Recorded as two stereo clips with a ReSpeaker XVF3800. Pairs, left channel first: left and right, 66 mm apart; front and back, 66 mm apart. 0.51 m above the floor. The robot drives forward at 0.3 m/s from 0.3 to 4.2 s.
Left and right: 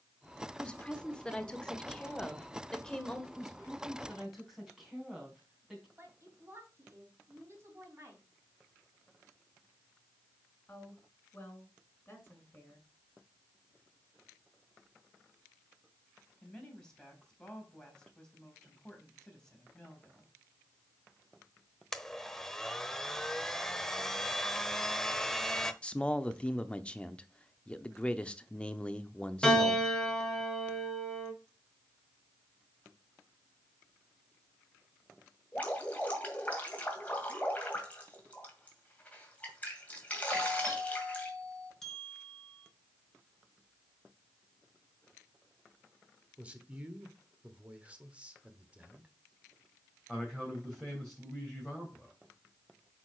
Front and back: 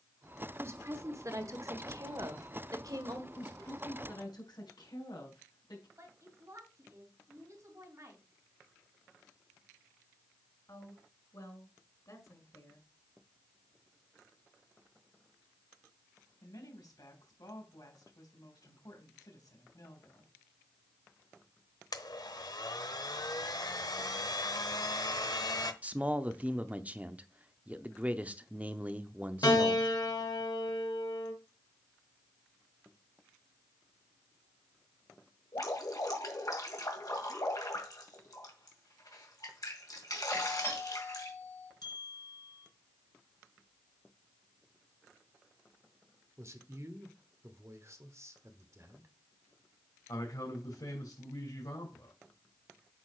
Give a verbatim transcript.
Those presents that I took such care of, that came over... Those presents that I took such care of, that... But it belongs to you, you little boy Mike. Oh, well, that's unfair. In many respects, Bob West was the most important citizen of Millville. Small the theme of my chant, yet the greatest, namely oneself. Was it you, the voiceless and the dead? On account of the famous Luigi Vampa.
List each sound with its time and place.
0.6 s a woman speaking: 160° left, 1.0 m; by 3.2 s 170° left, 1.7 m
3.3 s a woman speaking: straight ahead, 4 m
6.0 s a woman speaking: 140° right, 4 m
10.7 s a woman speaking: 30° left, 4 m
16.4 s a woman speaking: 15° left, 3.5 m
21.9 s a blender: 10° left, 0.9 m
25.8 s a man speaking: 140° left, 0.7 m
29.4 s a piano: 10° left, 2.0 m
35.5 s dripping: 25° left, 2.5 m
40.3 s a doorbell: 55° right, 2.5 m
41.8 s a bell: 10° left, 3.5 m
46.4 s a man speaking: 155° right, 1.4 m
50.1 s a man speaking: straight ahead, 3.5 m